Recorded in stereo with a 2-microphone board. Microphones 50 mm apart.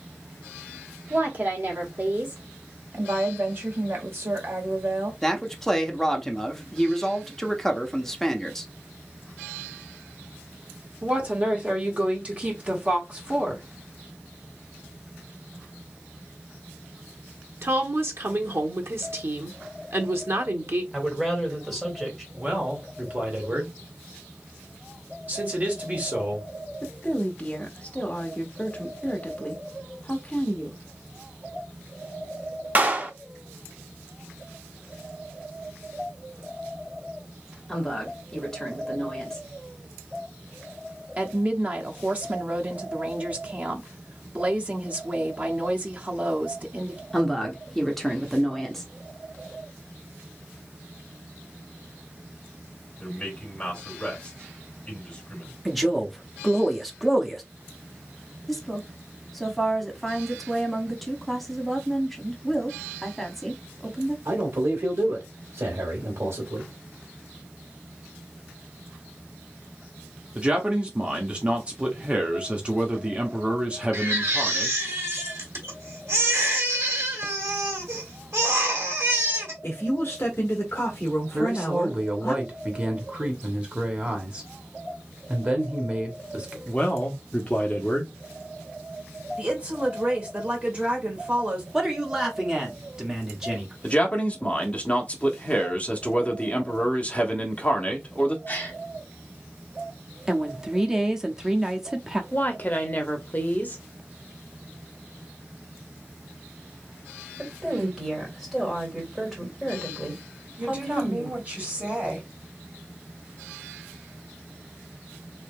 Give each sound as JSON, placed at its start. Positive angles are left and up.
{"t": 1.1, "sound": "a woman speaking", "side_deg": -45, "distance_m": 2.0}
{"t": 2.9, "sound": "a woman speaking", "side_deg": -50, "distance_m": 1.6}
{"t": 5.2, "sound": "a man speaking", "side_deg": 5, "distance_m": 0.8}
{"t": 11.0, "sound": "a woman speaking", "side_deg": -25, "distance_m": 1.8}
{"t": 17.6, "sound": "a woman speaking", "side_deg": -55, "distance_m": 1.0}
{"t": 20.9, "sound": "a man speaking", "side_deg": 0, "distance_m": 2.5}
{"t": 22.3, "sound": "a man speaking", "side_deg": -30, "distance_m": 1.7}
{"t": 26.8, "sound": "a woman speaking", "side_deg": 25, "distance_m": 1.1}
{"t": 32.8, "sound": "a clap", "side_deg": -35, "distance_m": 0.8}
{"t": 37.7, "sound": "a woman speaking", "side_deg": 10, "distance_m": 2.5}
{"t": 41.2, "sound": "a woman speaking", "side_deg": -30, "distance_m": 0.8}
{"t": 47.1, "sound": "a woman speaking", "side_deg": 5, "distance_m": 0.9}
{"t": 53.0, "sound": "a man speaking", "side_deg": 15, "distance_m": 3.0}
{"t": 55.6, "sound": "a man speaking", "side_deg": 0, "distance_m": 0.8}
{"t": 58.5, "sound": "a woman speaking", "side_deg": 0, "distance_m": 1.0}
{"t": 64.2, "sound": "a man speaking", "side_deg": -60, "distance_m": 1.4}
{"t": 70.3, "sound": "a man speaking", "side_deg": -25, "distance_m": 1.0}
{"t": 73.9, "sound": "a baby crying", "side_deg": -65, "distance_m": 1.7}
{"t": 79.6, "sound": "a man speaking", "side_deg": 45, "distance_m": 1.4}
{"t": 81.3, "sound": "a man speaking", "side_deg": -25, "distance_m": 1.3}
{"t": 86.7, "sound": "a man speaking", "side_deg": 25, "distance_m": 0.8}
{"t": 89.4, "sound": "a woman speaking", "side_deg": -25, "distance_m": 1.9}
{"t": 91.7, "sound": "a man speaking", "side_deg": -15, "distance_m": 1.5}
{"t": 93.8, "sound": "a man speaking", "side_deg": 25, "distance_m": 1.2}
{"t": 98.5, "sound": "a gasp", "side_deg": 35, "distance_m": 1.2}
{"t": 100.3, "sound": "a woman speaking", "side_deg": -10, "distance_m": 0.6}
{"t": 102.3, "sound": "a woman speaking", "side_deg": 35, "distance_m": 0.9}
{"t": 107.4, "sound": "a woman speaking", "side_deg": 0, "distance_m": 2.5}
{"t": 110.6, "sound": "a woman speaking", "side_deg": -30, "distance_m": 2.5}